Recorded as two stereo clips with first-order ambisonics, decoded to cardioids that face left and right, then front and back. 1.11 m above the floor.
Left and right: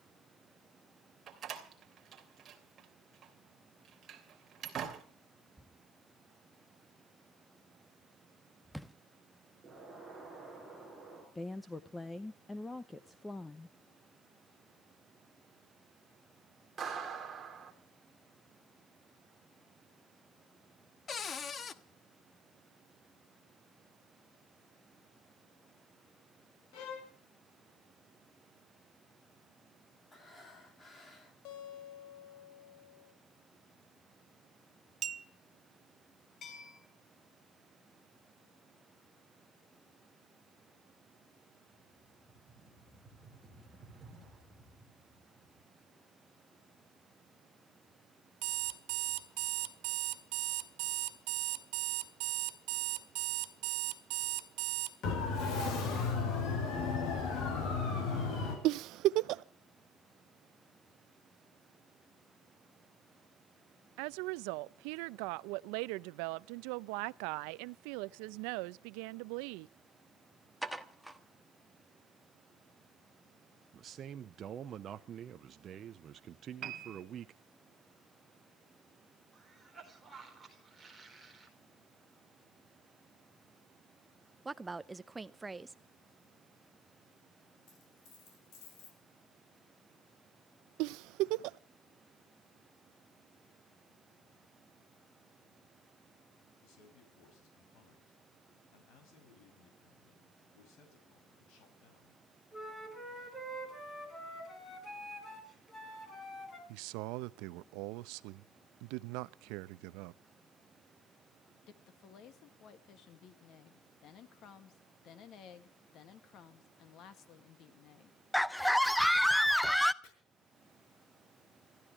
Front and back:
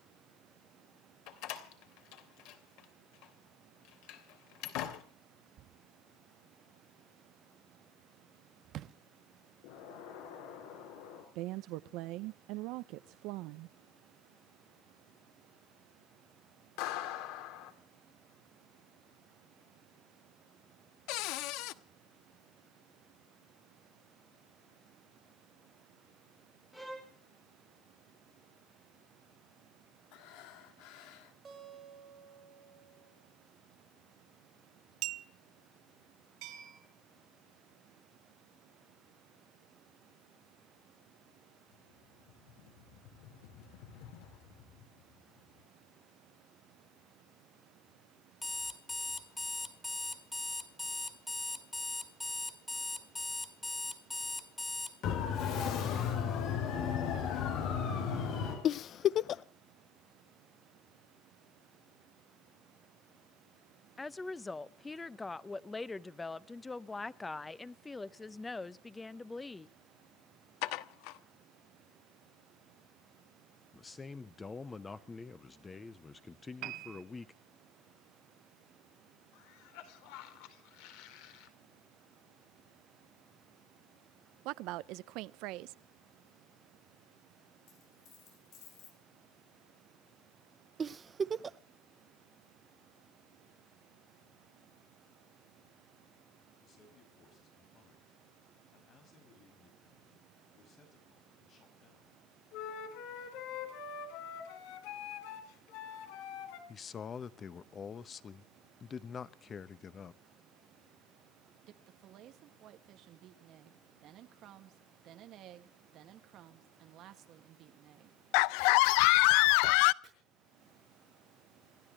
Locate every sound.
1.3 s a door slam: 25° right, 3 m
5.6 s a thud: straight behind, 0.5 m
9.6 s an explosion: 10° right, 5 m
11.3 s a woman speaking: 170° left, 0.7 m
16.8 s a clap: 15° right, 3 m
21.1 s a cupboard door: 25° left, 1.0 m
26.7 s a violin: 90° left, 4 m
30.1 s breathing: 20° left, 3 m
31.4 s a guitar: 115° left, 6 m
35.0 s a clink: 150° right, 0.7 m
36.4 s a bell: 150° left, 7 m
41.7 s a rattle: 10° right, 4.5 m
48.4 s an alarm clock: 85° right, 1.9 m
55.0 s a siren: 45° left, 4 m; by 58.5 s 40° left, 8 m
58.6 s a giggle: 55° right, 0.5 m
64.0 s a woman speaking: 80° right, 0.6 m
70.6 s dishes clattering: straight ahead, 1.1 m
73.7 s a man speaking: 70° right, 0.8 m
76.6 s a piano: 145° right, 1.2 m
79.3 s a cough: 5° right, 4 m
84.5 s a woman speaking: 170° right, 0.7 m
87.7 s a dropped coin: 50° left, 8 m
90.8 s a giggle: 110° right, 0.6 m
96.6 s a man speaking: 60° left, 7 m
102.5 s a flute: 15° left, 4 m
106.7 s a man speaking: 70° right, 0.8 m
111.7 s a woman speaking: 135° left, 2.0 m
118.3 s a scream: straight ahead, 0.6 m
120.0 s chopping: 120° left, 6.5 m